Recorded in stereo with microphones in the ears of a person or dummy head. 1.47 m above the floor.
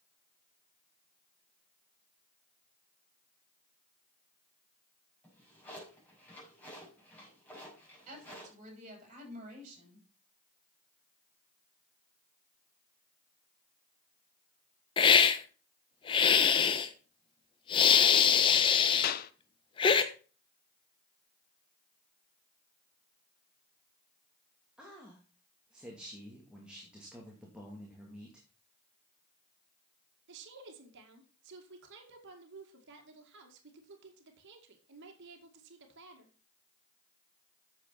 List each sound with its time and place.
5.2 s a drawer: 5° left (ahead or behind), 6.5 m
8.1 s a woman speaking: 40° right (ahead or behind), 6 m
15.0 s a hiss: 30° left (ahead or behind), 1.3 m
19.0 s a clap: 55° left (ahead or behind), 0.8 m
24.8 s a man speaking: 5° right (ahead or behind), 2.5 m
30.3 s a woman speaking: 65° right (ahead or behind), 2 m